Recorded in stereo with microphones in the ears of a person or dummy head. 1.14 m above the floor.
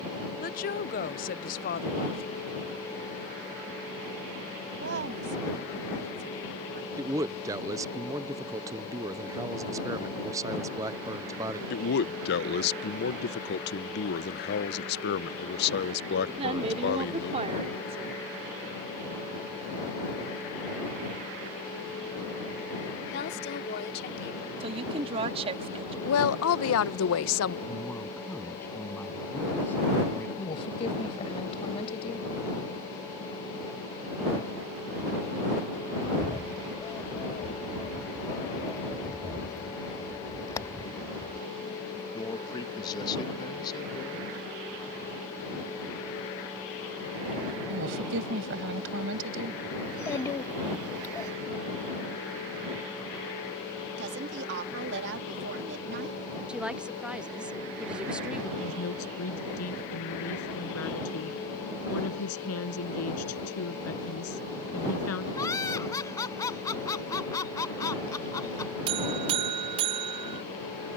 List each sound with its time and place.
0.4 s a woman speaking: 40° left (ahead or behind)
4.8 s a woman speaking: 55° right (ahead or behind)
7.0 s a man speaking: 20° right (ahead or behind)
11.7 s a man speaking: 50° left (ahead or behind)
16.4 s a woman speaking: 35° right (ahead or behind)
23.1 s a woman speaking: 55° left (ahead or behind)
24.6 s a woman speaking: 35° right (ahead or behind)
26.1 s a woman speaking: 75° left (ahead or behind)
27.7 s a man speaking: 10° left (ahead or behind)
30.4 s a woman speaking: 35° left (ahead or behind)
36.0 s a bird: 20° left (ahead or behind)
42.1 s a man speaking: 25° left (ahead or behind)
47.7 s a woman speaking: 65° right (ahead or behind)
49.8 s a child speaking: 15° left (ahead or behind)
54.0 s a woman speaking: 60° right (ahead or behind)
56.5 s a woman speaking: 5° right (ahead or behind)
58.6 s a woman speaking: 85° left
65.3 s laughter: 20° left (ahead or behind)
68.9 s a buzzer: 25° right (ahead or behind)